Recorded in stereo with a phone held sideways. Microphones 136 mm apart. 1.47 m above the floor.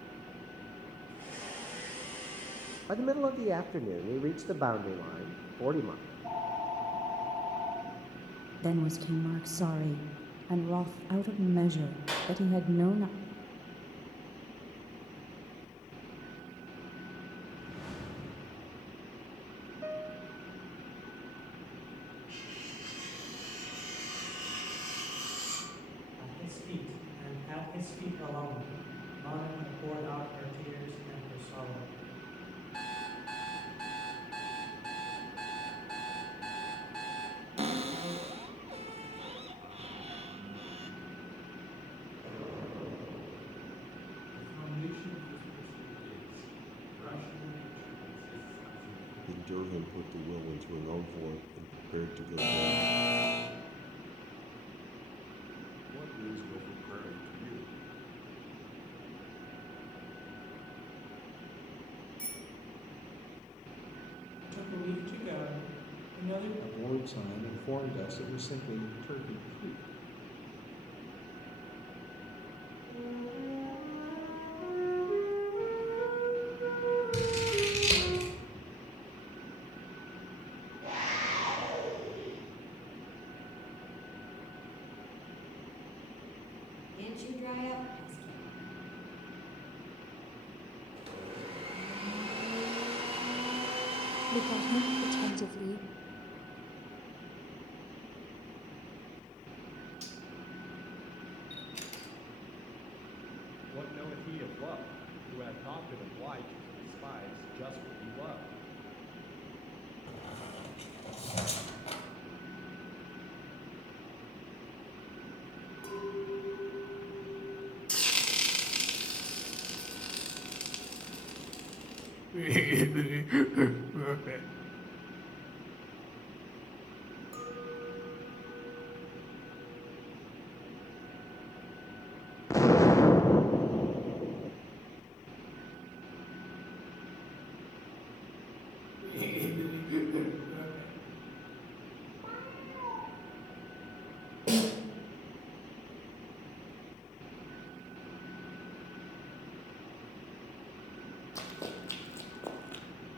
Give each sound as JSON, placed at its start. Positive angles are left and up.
{"t": 1.1, "sound": "a blender", "side_deg": 15, "distance_m": 7.5}
{"t": 2.9, "sound": "a man speaking", "side_deg": -25, "distance_m": 0.5}
{"t": 6.1, "sound": "a phone ringing", "side_deg": -15, "distance_m": 7.0}
{"t": 8.6, "sound": "a woman speaking", "side_deg": -25, "distance_m": 0.9}
{"t": 12.1, "sound": "a clap", "side_deg": 5, "distance_m": 6.0}
{"t": 17.4, "sound": "a whoosh", "side_deg": 0, "distance_m": 2.0}
{"t": 19.8, "sound": "a piano", "side_deg": -15, "distance_m": 0.9}
{"t": 22.3, "sound": "cutlery clinking", "side_deg": -80, "distance_m": 9.0}
{"t": 26.2, "sound": "a man speaking", "side_deg": -15, "distance_m": 6.5}
{"t": 32.7, "sound": "an alarm clock", "side_deg": 5, "distance_m": 3.5}
{"t": 37.6, "sound": "a cupboard door", "side_deg": -50, "distance_m": 1.0}
{"t": 42.2, "sound": "an explosion", "side_deg": -20, "distance_m": 1.4}
{"t": 44.3, "sound": "a man speaking", "side_deg": -15, "distance_m": 9.0}
{"t": 49.3, "sound": "a man speaking", "side_deg": -55, "distance_m": 0.7}
{"t": 52.4, "sound": "a buzzer", "side_deg": 20, "distance_m": 1.5}
{"t": 55.9, "sound": "a man speaking", "side_deg": -10, "distance_m": 1.5}
{"t": 62.2, "sound": "a bicycle bell", "side_deg": 10, "distance_m": 7.5}
{"t": 64.4, "sound": "a woman speaking", "side_deg": -60, "distance_m": 3.5}
{"t": 66.6, "sound": "a man speaking", "side_deg": 45, "distance_m": 1.6}
{"t": 72.9, "sound": "a flute", "side_deg": -55, "distance_m": 9.0}
{"t": 77.1, "sound": "scissors", "side_deg": -60, "distance_m": 4.0}
{"t": 80.8, "sound": "a scream", "side_deg": -75, "distance_m": 2.5}
{"t": 87.0, "sound": "a woman speaking", "side_deg": 55, "distance_m": 4.0}
{"t": 91.0, "sound": "a blender", "side_deg": -45, "distance_m": 2.5}
{"t": 94.3, "sound": "a woman speaking", "side_deg": 30, "distance_m": 0.6}
{"t": 100.0, "sound": "cutlery clinking", "side_deg": -55, "distance_m": 2.0}
{"t": 101.5, "sound": "a camera shutter", "side_deg": 60, "distance_m": 2.5}
{"t": 103.7, "sound": "a man speaking", "side_deg": -10, "distance_m": 1.1}
{"t": 110.1, "sound": "a squeak", "side_deg": 50, "distance_m": 2.0}
{"t": 115.8, "sound": "a clink", "side_deg": 45, "distance_m": 2.0}
{"t": 117.9, "sound": "frying", "side_deg": 10, "distance_m": 1.8}
{"t": 122.3, "sound": "laughter", "side_deg": -5, "distance_m": 0.8}
{"t": 127.3, "sound": "a clink", "side_deg": -45, "distance_m": 1.3}
{"t": 132.5, "sound": "an explosion", "side_deg": 25, "distance_m": 0.6}
{"t": 139.0, "sound": "laughter", "side_deg": -35, "distance_m": 3.0}
{"t": 142.2, "sound": "a cat meowing", "side_deg": -45, "distance_m": 2.5}
{"t": 144.5, "sound": "a snare drum", "side_deg": -75, "distance_m": 3.5}
{"t": 151.3, "sound": "running footsteps", "side_deg": 20, "distance_m": 2.5}